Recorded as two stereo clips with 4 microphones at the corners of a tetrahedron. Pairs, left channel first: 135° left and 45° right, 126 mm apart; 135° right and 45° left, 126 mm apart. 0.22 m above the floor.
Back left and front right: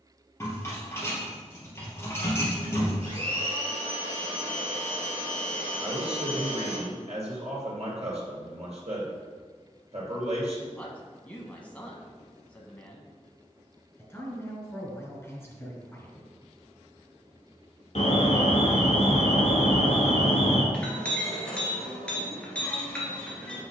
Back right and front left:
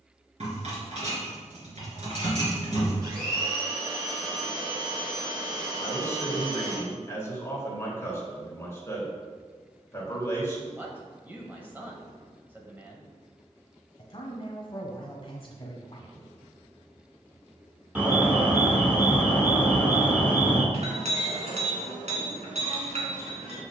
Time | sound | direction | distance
0.4 | a rattle | 65° left | 3 m
3.0 | a blender | 15° right | 2.5 m
5.8 | a man speaking | 70° right | 2.5 m
10.8 | a man speaking | 85° left | 1.0 m
14.0 | a man speaking | 160° right | 1.4 m
17.9 | an alarm | 125° left | 1.5 m
20.7 | a clink | 55° left | 2 m